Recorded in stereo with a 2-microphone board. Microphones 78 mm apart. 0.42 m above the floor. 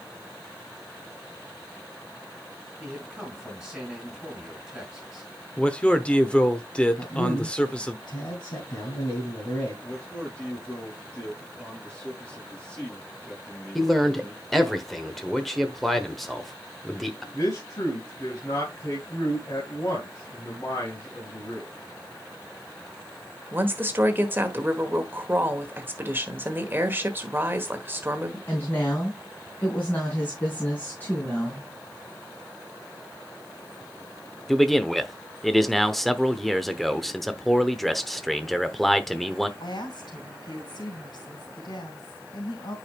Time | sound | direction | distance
2.8 | a man speaking | 5° right (ahead or behind) | 5 m
5.6 | a man speaking | 15° left (ahead or behind) | 1.0 m
7.0 | a man speaking | 60° left (ahead or behind) | 2.5 m
9.8 | a man speaking | 15° left (ahead or behind) | 5.5 m
13.8 | a man speaking | centre (ahead or behind) | 1.1 m
17.3 | a man speaking | 40° left (ahead or behind) | 2.5 m
23.5 | a woman speaking | 25° right (ahead or behind) | 1.4 m
28.5 | a woman speaking | 25° left (ahead or behind) | 3 m
34.5 | a man speaking | centre (ahead or behind) | 0.8 m
39.6 | a woman speaking | 60° left (ahead or behind) | 3.5 m